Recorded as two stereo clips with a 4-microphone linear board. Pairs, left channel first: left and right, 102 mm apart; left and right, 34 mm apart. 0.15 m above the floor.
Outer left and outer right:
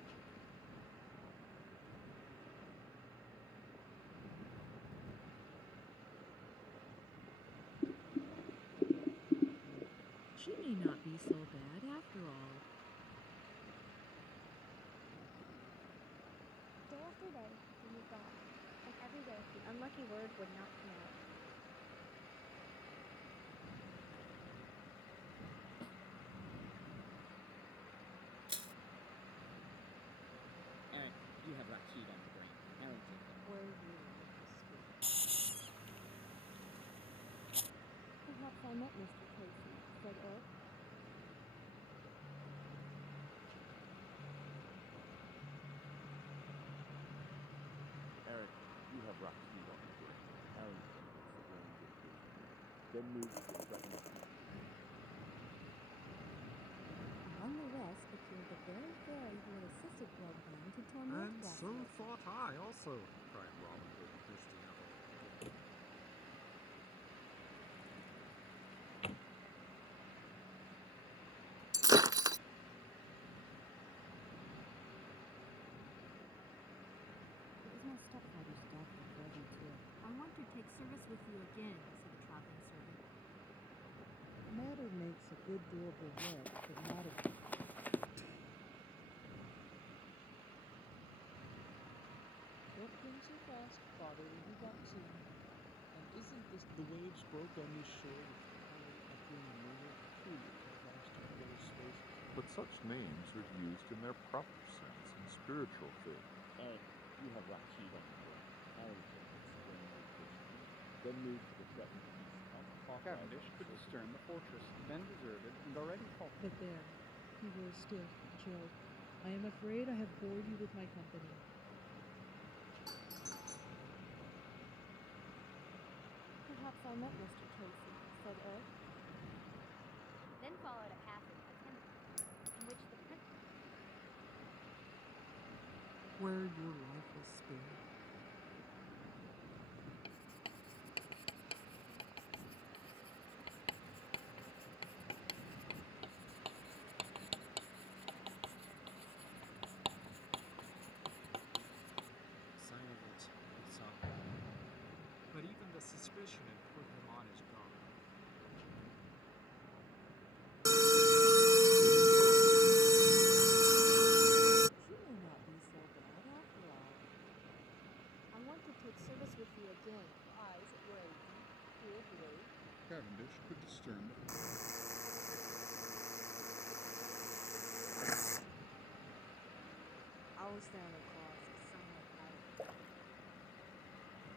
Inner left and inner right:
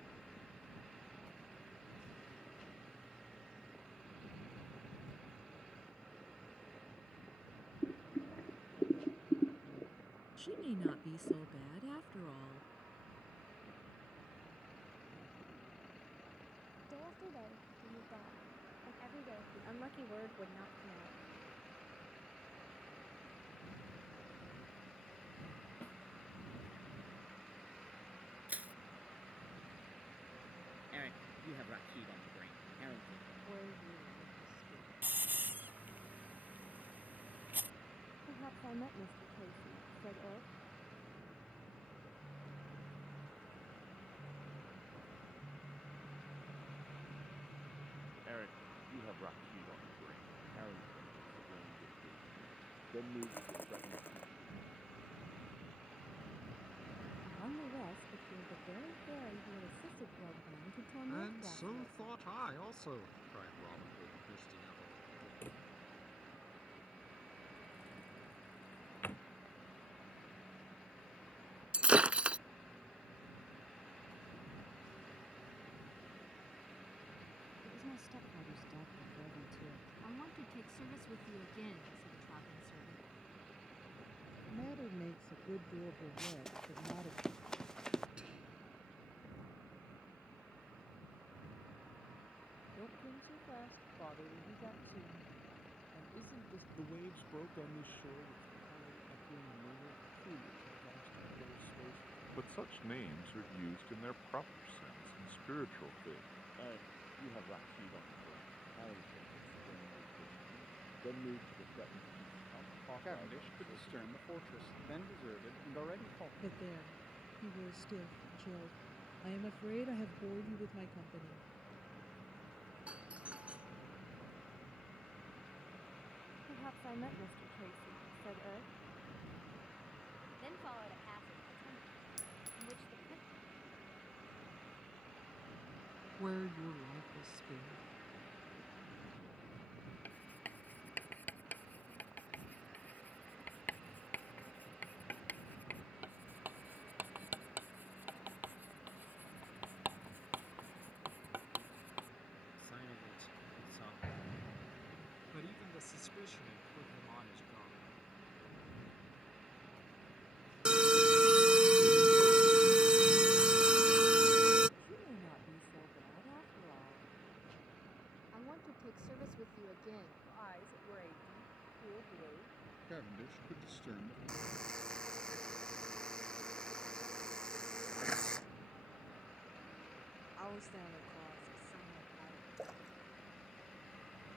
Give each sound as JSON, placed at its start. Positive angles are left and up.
{"t": 7.8, "sound": "boiling", "side_deg": 60}
{"t": 10.4, "sound": "a woman speaking", "side_deg": 10}
{"t": 16.9, "sound": "a woman speaking", "side_deg": -5}
{"t": 19.5, "sound": "a woman speaking", "side_deg": -10}
{"t": 25.8, "sound": "a snare drum", "side_deg": 50}
{"t": 28.5, "sound": "crushing", "side_deg": -55}
{"t": 30.9, "sound": "a man speaking", "side_deg": -55}
{"t": 33.5, "sound": "a woman speaking", "side_deg": -30}
{"t": 35.0, "sound": "a hiss", "side_deg": -70}
{"t": 38.3, "sound": "a woman speaking", "side_deg": 65}
{"t": 42.0, "sound": "a phone buzzing", "side_deg": 15}
{"t": 48.3, "sound": "a man speaking", "side_deg": -50}
{"t": 53.2, "sound": "crushing", "side_deg": 80}
{"t": 57.2, "sound": "a woman speaking", "side_deg": 45}
{"t": 61.1, "sound": "a man speaking", "side_deg": 25}
{"t": 65.4, "sound": "a drawer", "side_deg": 80}
{"t": 71.7, "sound": "breaking glass", "side_deg": -40}
{"t": 77.7, "sound": "a woman speaking", "side_deg": -15}
{"t": 80.0, "sound": "a woman speaking", "side_deg": 20}
{"t": 84.5, "sound": "a woman speaking", "side_deg": 30}
{"t": 86.2, "sound": "running footsteps", "side_deg": 15}
{"t": 88.2, "sound": "whispering", "side_deg": -30}
{"t": 92.8, "sound": "a woman speaking", "side_deg": 70}
{"t": 96.7, "sound": "a man speaking", "side_deg": 65}
{"t": 102.3, "sound": "a man speaking", "side_deg": 40}
{"t": 106.6, "sound": "a man speaking", "side_deg": 70}
{"t": 113.0, "sound": "a man speaking", "side_deg": 15}
{"t": 116.4, "sound": "a woman speaking", "side_deg": 10}
{"t": 122.9, "sound": "a doorbell", "side_deg": -40}
{"t": 126.5, "sound": "a woman speaking", "side_deg": 50}
{"t": 130.4, "sound": "a woman speaking", "side_deg": 10}
{"t": 132.2, "sound": "a clink", "side_deg": 0}
{"t": 136.2, "sound": "a woman speaking", "side_deg": -25}
{"t": 140.1, "sound": "writing", "side_deg": 65}
{"t": 146.0, "sound": "writing", "side_deg": -75}
{"t": 152.6, "sound": "a man speaking", "side_deg": 45}
{"t": 154.0, "sound": "an explosion", "side_deg": 45}
{"t": 155.3, "sound": "a man speaking", "side_deg": 5}
{"t": 160.7, "sound": "an alarm", "side_deg": -35}
{"t": 164.8, "sound": "a woman speaking", "side_deg": 60}
{"t": 168.3, "sound": "a woman speaking", "side_deg": -30}
{"t": 170.2, "sound": "a woman speaking", "side_deg": 55}
{"t": 172.9, "sound": "a man speaking", "side_deg": 0}
{"t": 174.3, "sound": "a buzzer", "side_deg": 25}
{"t": 180.4, "sound": "a woman speaking", "side_deg": 5}
{"t": 182.6, "sound": "a splash", "side_deg": -15}